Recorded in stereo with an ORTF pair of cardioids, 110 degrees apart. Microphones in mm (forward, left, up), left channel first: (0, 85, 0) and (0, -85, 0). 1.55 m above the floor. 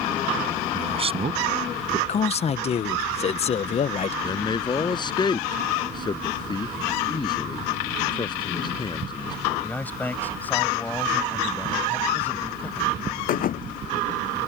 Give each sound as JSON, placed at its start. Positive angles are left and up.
{"t": 0.7, "sound": "a man speaking", "azimuth_deg": -35}
{"t": 2.1, "sound": "a man speaking", "azimuth_deg": 40}
{"t": 4.2, "sound": "a man speaking", "azimuth_deg": 25}
{"t": 9.6, "sound": "a man speaking", "azimuth_deg": 10}
{"t": 13.3, "sound": "a thud", "azimuth_deg": 55}